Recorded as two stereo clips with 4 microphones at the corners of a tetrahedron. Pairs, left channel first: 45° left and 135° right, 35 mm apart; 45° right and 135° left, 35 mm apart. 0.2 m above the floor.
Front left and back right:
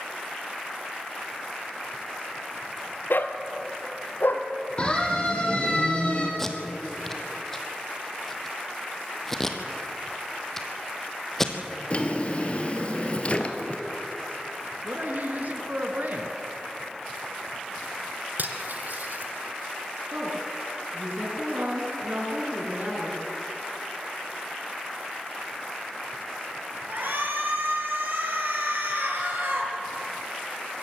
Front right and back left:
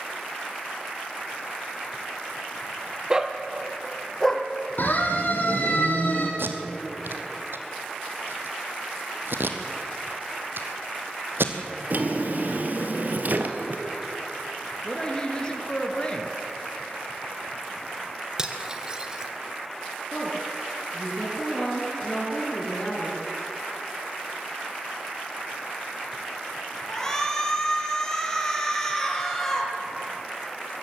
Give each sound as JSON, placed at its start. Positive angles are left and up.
{"t": 3.1, "sound": "a dog barking", "azimuth_deg": 70, "distance_m": 1.4}
{"t": 4.8, "sound": "a siren", "azimuth_deg": -15, "distance_m": 5.0}
{"t": 6.4, "sound": "tape being pulled", "azimuth_deg": 125, "distance_m": 2.0}
{"t": 11.9, "sound": "a drawer", "azimuth_deg": 100, "distance_m": 1.8}
{"t": 14.8, "sound": "a woman speaking", "azimuth_deg": -105, "distance_m": 2.5}
{"t": 18.4, "sound": "cutlery clinking", "azimuth_deg": -155, "distance_m": 1.9}
{"t": 20.1, "sound": "a woman speaking", "azimuth_deg": -105, "distance_m": 4.0}
{"t": 26.9, "sound": "a shout", "azimuth_deg": -115, "distance_m": 5.0}